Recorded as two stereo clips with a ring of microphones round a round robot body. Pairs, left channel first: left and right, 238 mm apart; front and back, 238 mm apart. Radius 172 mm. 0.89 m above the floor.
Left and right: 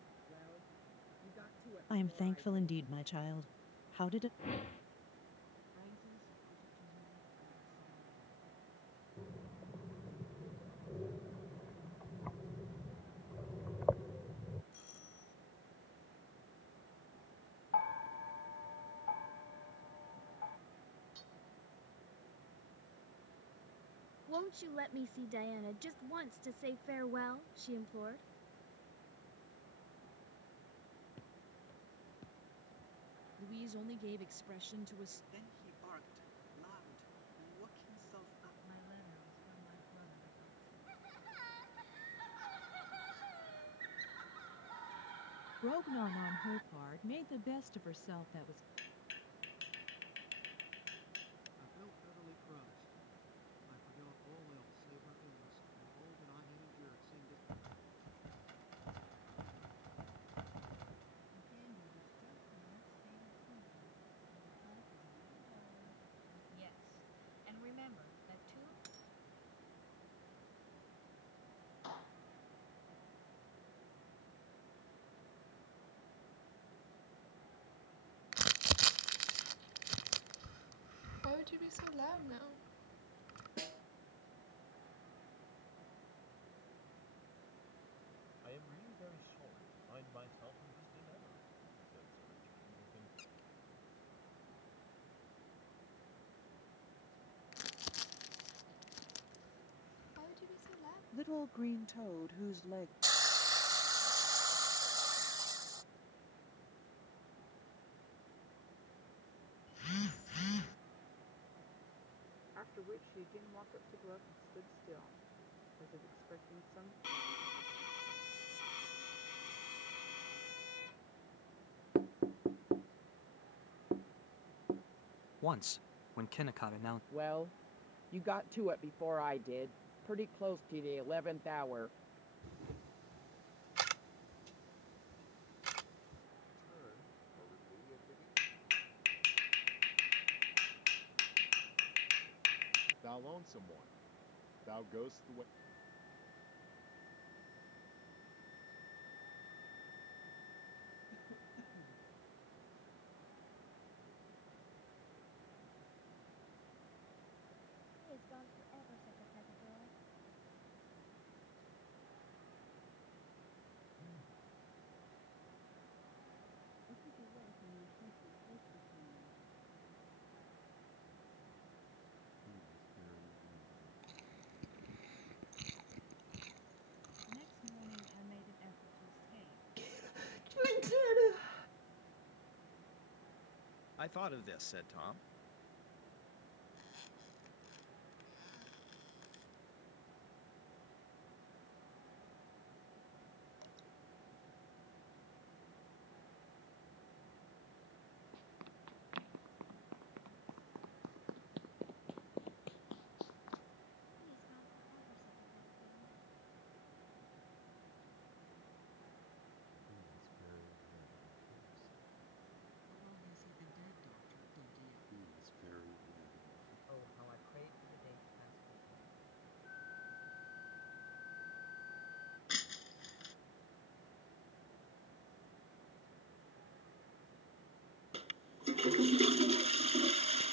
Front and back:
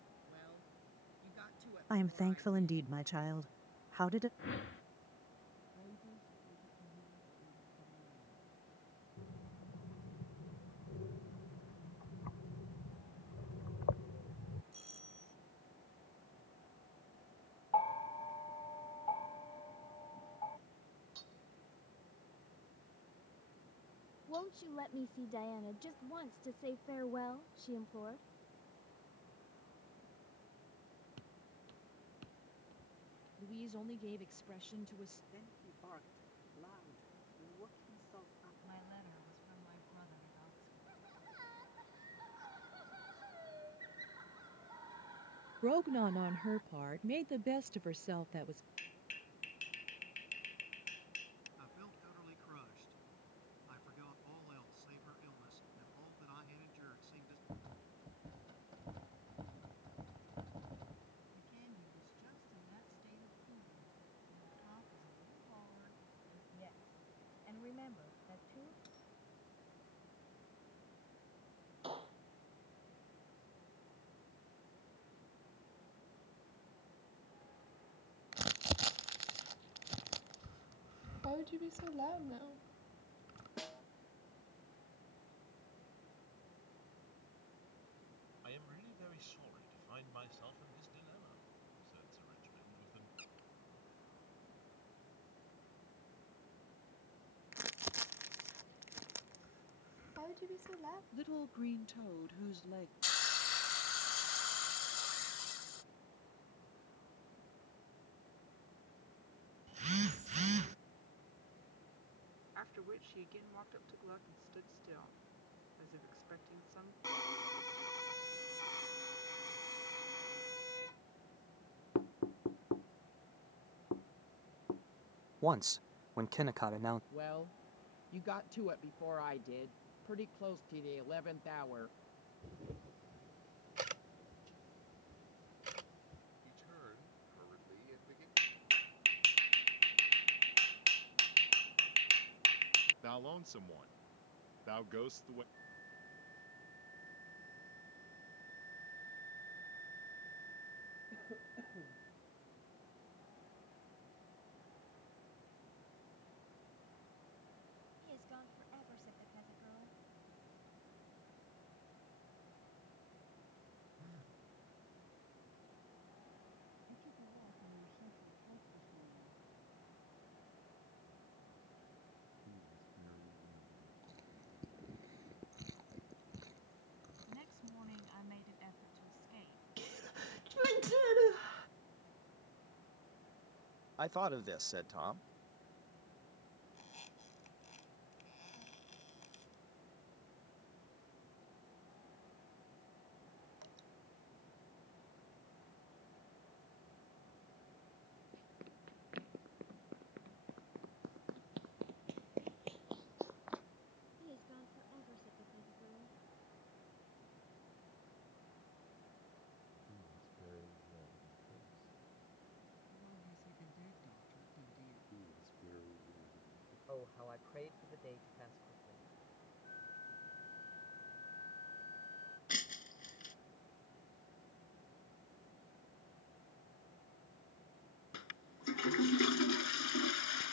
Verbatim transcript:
I am thankful indeed, my child. How did it... Won't you let me see Diana just once to say farewell? She implored. Louise only gave expression to his... Then he barked, loud, woke himself up. My letter was from my brother about... Brognon, on her part, made the best of herself that was... I felt utterly crushed. I forgot all else save her illness, and all that I had endured seemed to... Remember that two... Why would you be so loud now? I am really very sorry to find myself in this dilemma, said Sir Reginald with an... Why would you be so loud? Little green toad whose leg... After which he again walked up to Gluck and stood still, as if expecting some... Once, when Kennicott announced... Well, you got to it before I did. Pretty close to the eleventh hour. Turn hurriedly and begin. Thou lonesome one, thou goest the way... He is gone forever, said the clever girl. The next morning, I made an effort to escape. I thought of this, said Tom. Oh, how I prayed for the day to pass quickly.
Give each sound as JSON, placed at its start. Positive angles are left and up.
{"t": 0.3, "sound": "a woman speaking", "azimuth_deg": -175}
{"t": 1.9, "sound": "a woman speaking", "azimuth_deg": 115}
{"t": 4.4, "sound": "a whoosh", "azimuth_deg": 30}
{"t": 5.7, "sound": "a woman speaking", "azimuth_deg": -75}
{"t": 9.2, "sound": "breathing", "azimuth_deg": 5}
{"t": 14.7, "sound": "a doorbell", "azimuth_deg": 115}
{"t": 17.7, "sound": "a bell", "azimuth_deg": 65}
{"t": 21.1, "sound": "hammering", "azimuth_deg": -145}
{"t": 24.3, "sound": "a woman speaking", "azimuth_deg": -70}
{"t": 31.2, "sound": "footsteps", "azimuth_deg": 175}
{"t": 33.4, "sound": "a woman speaking", "azimuth_deg": -85}
{"t": 35.3, "sound": "a man speaking", "azimuth_deg": -80}
{"t": 38.6, "sound": "a woman speaking", "azimuth_deg": -150}
{"t": 40.9, "sound": "laughter", "azimuth_deg": -100}
{"t": 45.6, "sound": "a woman speaking", "azimuth_deg": 125}
{"t": 48.8, "sound": "a clap", "azimuth_deg": 55}
{"t": 51.6, "sound": "a man speaking", "azimuth_deg": -165}
{"t": 57.5, "sound": "a rattle", "azimuth_deg": -105}
{"t": 61.3, "sound": "a woman speaking", "azimuth_deg": -160}
{"t": 66.5, "sound": "a woman speaking", "azimuth_deg": -85}
{"t": 68.8, "sound": "a dropped coin", "azimuth_deg": -75}
{"t": 71.8, "sound": "a gunshot", "azimuth_deg": 115}
{"t": 78.3, "sound": "crumpling", "azimuth_deg": -110}
{"t": 83.6, "sound": "a snare drum", "azimuth_deg": -90}
{"t": 88.4, "sound": "a man speaking", "azimuth_deg": -175}
{"t": 93.2, "sound": "a squeak", "azimuth_deg": 95}
{"t": 97.5, "sound": "crumpling", "azimuth_deg": 100}
{"t": 101.1, "sound": "a woman speaking", "azimuth_deg": 10}
{"t": 103.0, "sound": "a hiss", "azimuth_deg": -15}
{"t": 109.7, "sound": "a phone buzzing", "azimuth_deg": 135}
{"t": 112.5, "sound": "a woman speaking", "azimuth_deg": -170}
{"t": 117.0, "sound": "a violin", "azimuth_deg": 75}
{"t": 122.0, "sound": "knocking", "azimuth_deg": -35}
{"t": 125.4, "sound": "a man speaking", "azimuth_deg": 105}
{"t": 127.1, "sound": "a woman speaking", "azimuth_deg": -5}
{"t": 132.4, "sound": "a camera shutter", "azimuth_deg": -110}
{"t": 136.4, "sound": "a man speaking", "azimuth_deg": 170}
{"t": 138.4, "sound": "a clap", "azimuth_deg": 115}
{"t": 143.0, "sound": "a man speaking", "azimuth_deg": -165}
{"t": 145.5, "sound": "a flute", "azimuth_deg": 130}
{"t": 151.1, "sound": "a cough", "azimuth_deg": 95}
{"t": 158.0, "sound": "a woman speaking", "azimuth_deg": 175}
{"t": 164.0, "sound": "a phone buzzing", "azimuth_deg": 175}
{"t": 166.9, "sound": "a woman speaking", "azimuth_deg": -165}
{"t": 172.4, "sound": "a man speaking", "azimuth_deg": -145}
{"t": 174.0, "sound": "chewing", "azimuth_deg": -100}
{"t": 177.3, "sound": "a woman speaking", "azimuth_deg": -160}
{"t": 179.8, "sound": "a sneeze", "azimuth_deg": -140}
{"t": 184.0, "sound": "a man speaking", "azimuth_deg": 110}
{"t": 186.7, "sound": "a squeak", "azimuth_deg": 60}
{"t": 193.6, "sound": "dripping", "azimuth_deg": -135}
{"t": 198.3, "sound": "running footsteps", "azimuth_deg": -110}
{"t": 204.2, "sound": "a woman speaking", "azimuth_deg": 110}
{"t": 209.9, "sound": "a man speaking", "azimuth_deg": -90}
{"t": 212.9, "sound": "a woman speaking", "azimuth_deg": -60}
{"t": 215.1, "sound": "a man speaking", "azimuth_deg": -60}
{"t": 216.9, "sound": "a man speaking", "azimuth_deg": 90}
{"t": 219.7, "sound": "a flute", "azimuth_deg": 65}
{"t": 222.5, "sound": "breaking glass", "azimuth_deg": 55}
{"t": 228.1, "sound": "a toilet flushing", "azimuth_deg": -25}